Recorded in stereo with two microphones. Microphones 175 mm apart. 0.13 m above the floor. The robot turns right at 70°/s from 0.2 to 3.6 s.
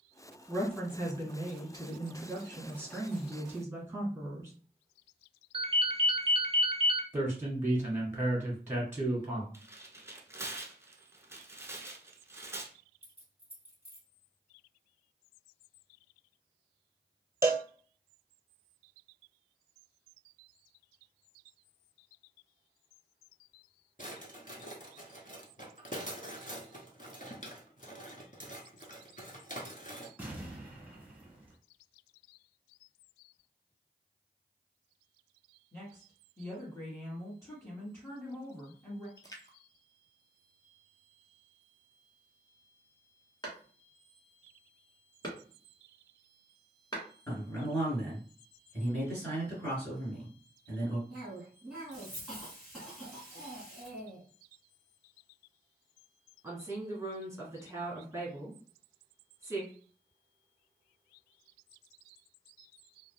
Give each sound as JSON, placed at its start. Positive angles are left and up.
{"t": 0.5, "sound": "a woman speaking", "side_deg": 0, "distance_m": 1.3}
{"t": 5.5, "sound": "a ringtone", "side_deg": -35, "distance_m": 0.7}
{"t": 7.1, "sound": "a man speaking", "side_deg": -10, "distance_m": 1.4}
{"t": 9.5, "sound": "tearing paper", "side_deg": -15, "distance_m": 0.6}
{"t": 13.0, "sound": "keys jangling", "side_deg": 30, "distance_m": 2.0}
{"t": 17.4, "sound": "a cowbell", "side_deg": -15, "distance_m": 0.7}
{"t": 24.0, "sound": "a drawer", "side_deg": 50, "distance_m": 0.7}
{"t": 30.2, "sound": "an explosion", "side_deg": -10, "distance_m": 1.4}
{"t": 35.7, "sound": "a woman speaking", "side_deg": 15, "distance_m": 1.5}
{"t": 39.2, "sound": "a splash", "side_deg": 20, "distance_m": 0.6}
{"t": 43.4, "sound": "a clap", "side_deg": 25, "distance_m": 1.2}
{"t": 47.3, "sound": "a man speaking", "side_deg": 10, "distance_m": 1.9}
{"t": 51.1, "sound": "a cough", "side_deg": 0, "distance_m": 1.7}
{"t": 56.4, "sound": "a woman speaking", "side_deg": -15, "distance_m": 1.3}